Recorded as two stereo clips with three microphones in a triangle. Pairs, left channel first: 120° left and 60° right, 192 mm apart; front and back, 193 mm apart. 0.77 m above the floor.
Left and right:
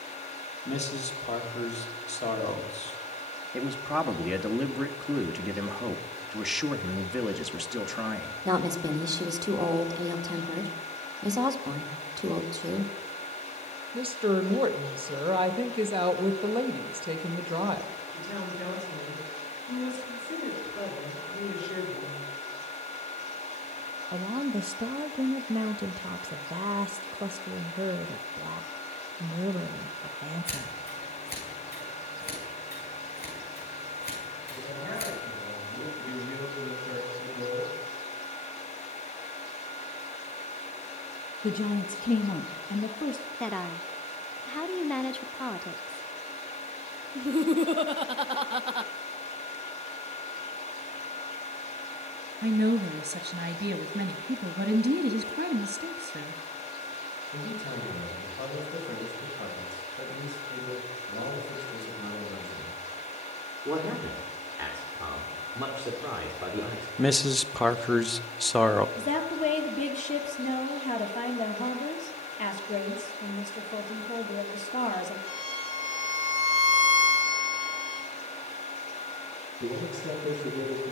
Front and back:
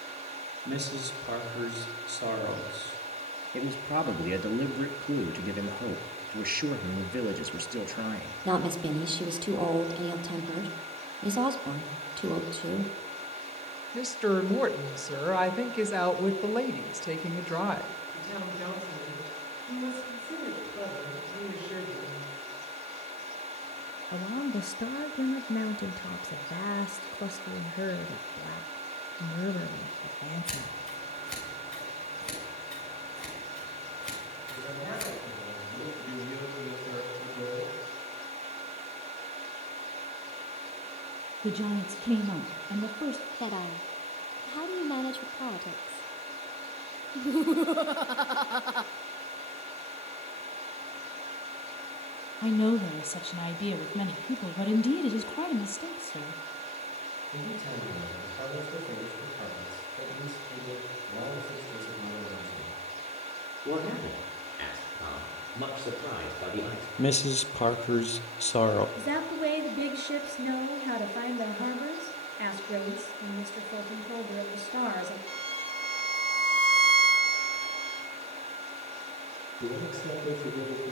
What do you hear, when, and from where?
0.7 s a man speaking: 170° left, 2 m
3.5 s a man speaking: 150° right, 1.1 m
8.4 s a woman speaking: 125° right, 1.4 m
13.9 s a woman speaking: 90° right, 1.1 m
18.1 s a woman speaking: 95° left, 8.5 m
24.1 s a woman speaking: 5° right, 0.6 m
30.5 s scissors: 85° left, 7 m
34.5 s a man speaking: 105° left, 5.5 m
36.0 s a man speaking: 135° left, 6 m
41.4 s a woman speaking: 140° left, 1.0 m
43.4 s a woman speaking: 40° left, 0.6 m
47.1 s laughter: 110° right, 0.7 m
52.4 s a woman speaking: 55° right, 0.8 m
57.3 s a man speaking: 135° left, 4.5 m
63.6 s a man speaking: 135° right, 2.5 m
67.0 s a man speaking: 30° left, 0.6 m
69.0 s a woman speaking: 165° left, 2 m
75.3 s a violin: 120° right, 4 m
79.6 s a man speaking: straight behind, 9 m